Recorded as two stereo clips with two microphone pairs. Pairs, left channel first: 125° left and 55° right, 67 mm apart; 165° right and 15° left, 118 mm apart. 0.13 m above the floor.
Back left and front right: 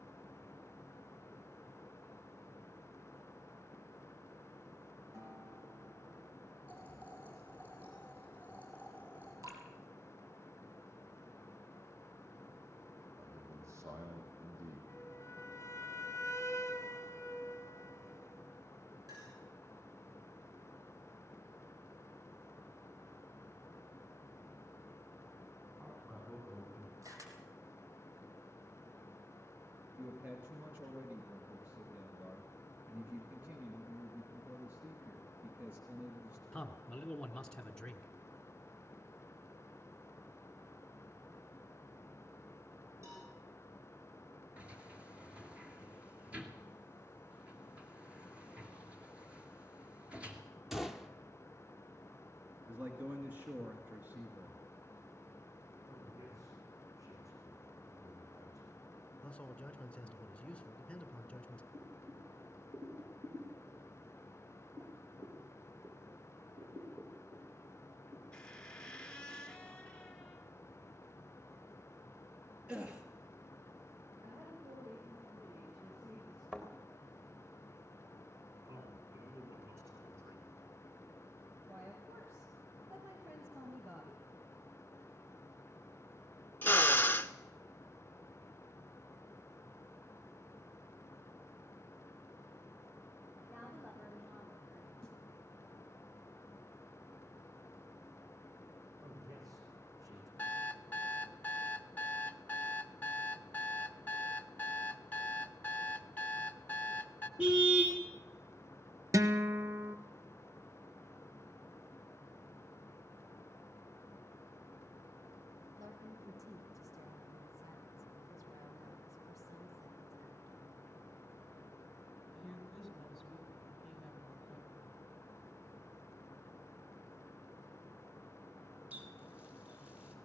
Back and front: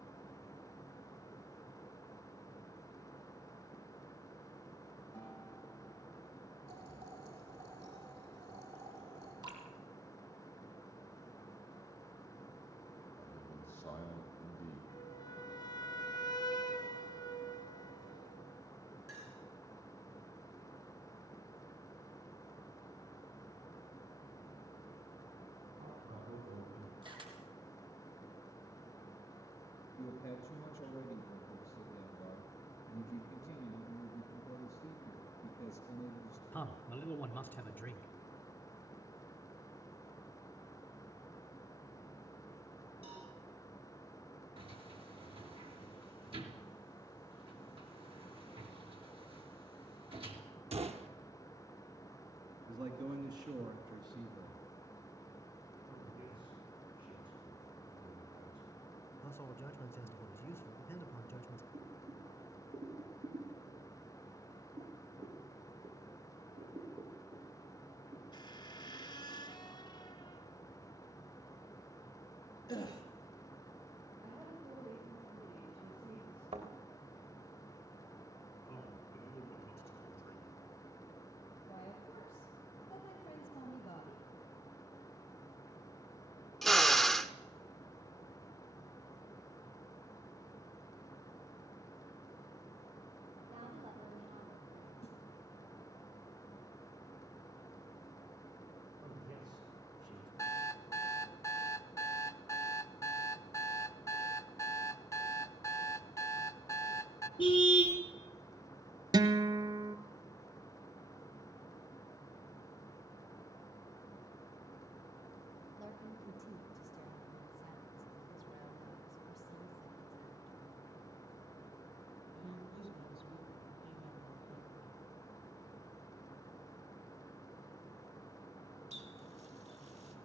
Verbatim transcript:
Silent indeed. You've had too much already, Uncle, said Dengar. And if you continue, you will be compelled to sleep here, because unable to sleep. Huh, the little one must have a drink. It's like going ashore after a seagull. Thus all judgments as to what is useful depend upon judgments. Why, of course. Let my friends call me Bobby. Found a lover in the harbor. Oh, yes. She's... Larkin continued to stare at him in silence with his round eyes for some seconds after. Aunt Isabel's with me. He had me covered.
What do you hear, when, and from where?
5.1 s a guitar: 90° right, 7 m
6.7 s boiling: 10° left, 6.5 m
9.4 s dripping: 30° right, 4 m
13.2 s a man speaking: 95° right, 4.5 m
14.9 s a flute: 160° left, 1.2 m
19.1 s a clink: 45° right, 8 m
25.7 s a man speaking: 25° left, 7.5 m
27.0 s a camera shutter: 25° right, 3.5 m
30.0 s a man speaking: 110° right, 3 m
36.5 s a man speaking: 175° left, 1.2 m
43.0 s a cowbell: 15° right, 6.5 m
44.6 s a sliding door: 15° left, 2.5 m
50.7 s a gunshot: 35° left, 1.4 m
52.7 s a man speaking: 10° right, 1.8 m
55.9 s a man speaking: 30° right, 10 m
59.2 s a man speaking: 170° left, 1.3 m
61.7 s boiling: 15° right, 6.5 m
68.3 s a squeak: 165° right, 1.1 m
72.7 s a gasp: 120° right, 3 m
74.2 s a woman speaking: 30° right, 7.5 m
76.5 s a thud: 25° left, 3.5 m
78.7 s a man speaking: 95° right, 8.5 m
81.7 s a woman speaking: 95° right, 4 m
86.6 s a drill: 115° left, 0.9 m
93.5 s a woman speaking: 10° left, 7.5 m
95.0 s a snare drum: 150° right, 3.5 m
99.0 s a man speaking: 35° right, 8 m
100.4 s an alarm clock: 165° left, 1.0 m
107.4 s a car horn: 125° right, 3.5 m
109.1 s a guitar: 30° right, 1.3 m
115.8 s a woman speaking: 40° right, 4 m
122.3 s a woman speaking: 30° left, 4.5 m
128.9 s a running tap: 15° left, 2.5 m